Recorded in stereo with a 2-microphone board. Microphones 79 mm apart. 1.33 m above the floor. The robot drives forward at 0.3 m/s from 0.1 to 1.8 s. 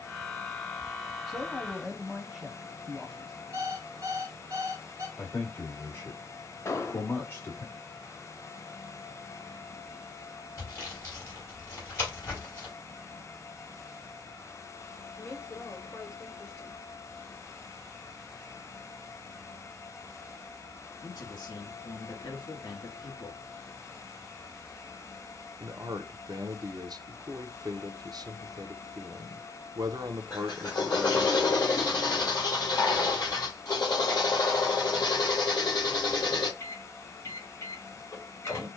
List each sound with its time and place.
1.3 s a man speaking: 5° right (ahead or behind), 0.8 m
3.5 s an alarm clock: 40° right (ahead or behind), 1.2 m
5.2 s a man speaking: 35° left (ahead or behind), 2.5 m
6.7 s an explosion: 35° left (ahead or behind), 0.7 m
10.6 s sawing: 40° left (ahead or behind), 3.5 m
15.2 s a woman speaking: 40° left (ahead or behind), 1.8 m
21.0 s a man speaking: 55° left (ahead or behind), 2.5 m
25.6 s a man speaking: 55° right (ahead or behind), 0.7 m
30.3 s a drill: 60° left (ahead or behind), 3.5 m
36.6 s a microwave: 35° left (ahead or behind), 3 m